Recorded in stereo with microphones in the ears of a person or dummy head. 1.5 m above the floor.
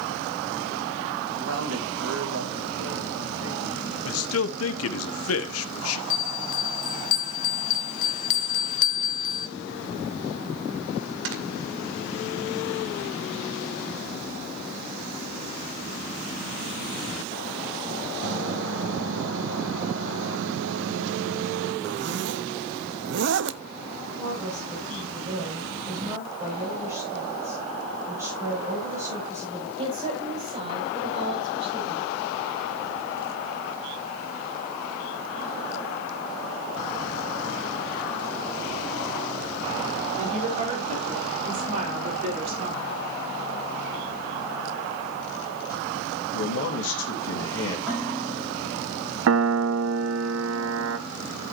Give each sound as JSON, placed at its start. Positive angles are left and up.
{"t": 1.4, "sound": "a man speaking", "side_deg": -80, "distance_m": 2.0}
{"t": 4.0, "sound": "a man speaking", "side_deg": 70, "distance_m": 0.9}
{"t": 6.1, "sound": "a bell", "side_deg": 50, "distance_m": 0.6}
{"t": 11.2, "sound": "snoring", "side_deg": -60, "distance_m": 2.0}
{"t": 18.2, "sound": "a microwave", "side_deg": -65, "distance_m": 0.9}
{"t": 21.8, "sound": "a zipper", "side_deg": -60, "distance_m": 0.6}
{"t": 24.1, "sound": "a woman speaking", "side_deg": -20, "distance_m": 8.0}
{"t": 29.8, "sound": "a woman speaking", "side_deg": -35, "distance_m": 7.0}
{"t": 40.2, "sound": "a woman speaking", "side_deg": -45, "distance_m": 5.5}
{"t": 46.3, "sound": "a man speaking", "side_deg": 65, "distance_m": 3.0}
{"t": 47.9, "sound": "dishes clattering", "side_deg": -5, "distance_m": 8.0}
{"t": 49.3, "sound": "a piano", "side_deg": -80, "distance_m": 0.6}